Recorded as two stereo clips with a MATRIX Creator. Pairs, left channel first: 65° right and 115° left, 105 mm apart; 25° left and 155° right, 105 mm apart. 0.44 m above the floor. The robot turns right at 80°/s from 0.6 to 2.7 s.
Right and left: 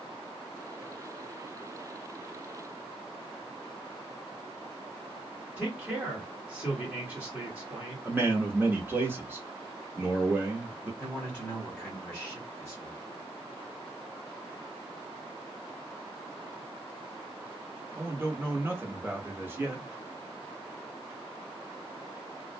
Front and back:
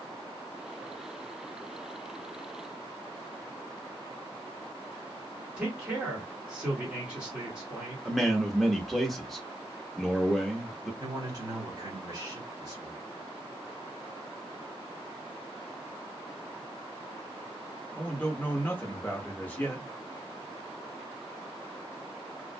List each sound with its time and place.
5.6 s a man speaking: 150° left, 1.3 m
8.1 s a man speaking: 110° left, 0.7 m
11.0 s a man speaking: 145° right, 1.2 m
17.9 s a man speaking: 70° left, 0.8 m